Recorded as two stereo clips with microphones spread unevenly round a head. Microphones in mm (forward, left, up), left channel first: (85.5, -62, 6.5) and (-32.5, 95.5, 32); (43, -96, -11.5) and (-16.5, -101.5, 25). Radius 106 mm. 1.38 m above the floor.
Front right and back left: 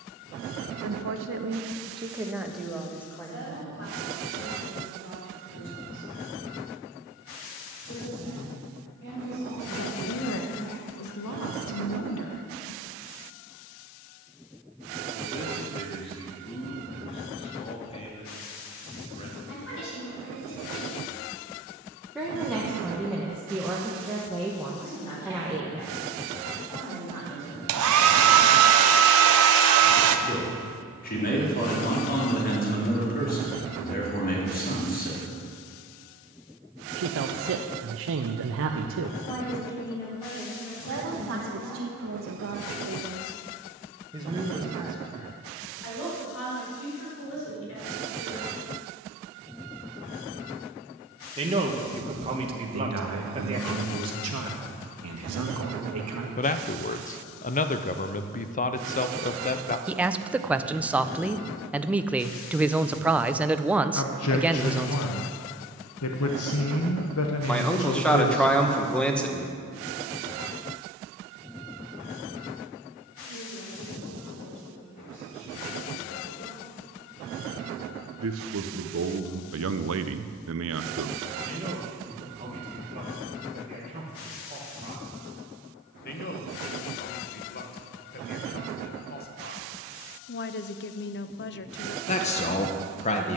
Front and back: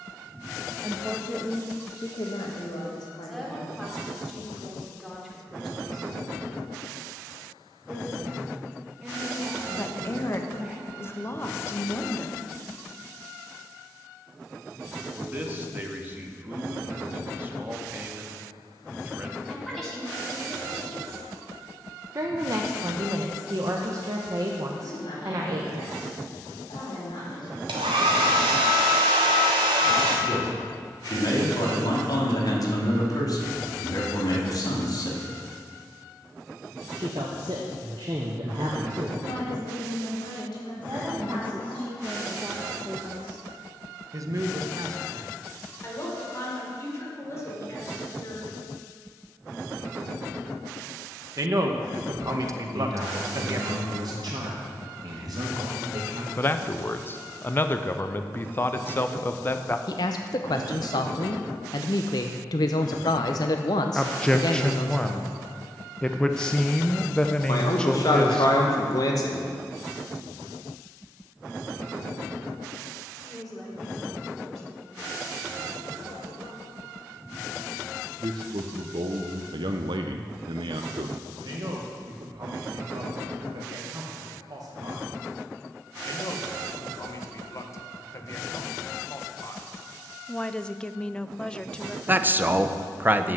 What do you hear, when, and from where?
0.8 s a woman speaking: 125° left, 1.2 m; by 3.8 s 20° left, 2.5 m
3.2 s a woman speaking: 90° right, 4 m
7.9 s a woman speaking: 100° right, 4.5 m
9.8 s a woman speaking: 45° right, 1.5 m
15.1 s a man speaking: 120° right, 1.9 m
19.5 s a woman speaking: 85° right, 3 m
22.1 s a woman speaking: 145° right, 1.1 m
24.8 s a woman speaking: 20° left, 4 m
27.7 s a hair dryer: 135° left, 0.8 m
30.3 s a man speaking: 10° right, 3 m
37.0 s a man speaking: 120° left, 0.7 m
39.2 s a woman speaking: 20° left, 4.5 m
40.8 s a woman speaking: 115° left, 1.3 m
44.1 s a man speaking: 160° right, 1.1 m
45.8 s a woman speaking: 40° right, 4.5 m
51.4 s a man speaking: 170° right, 0.9 m
52.7 s a man speaking: 150° left, 1.8 m
56.4 s a man speaking: 15° right, 0.7 m
59.9 s a man speaking: 45° left, 0.6 m
64.0 s a man speaking: 75° right, 0.7 m
67.5 s a man speaking: 30° left, 1.4 m
73.2 s a woman speaking: 85° right, 5 m
78.2 s a man speaking: 155° left, 0.7 m
79.5 s a man speaking: 155° left, 0.6 m
81.5 s a man speaking: 170° right, 1.2 m
86.0 s a man speaking: 15° right, 1.4 m
90.3 s a woman speaking: 50° right, 0.6 m
92.1 s a man speaking: 115° right, 0.9 m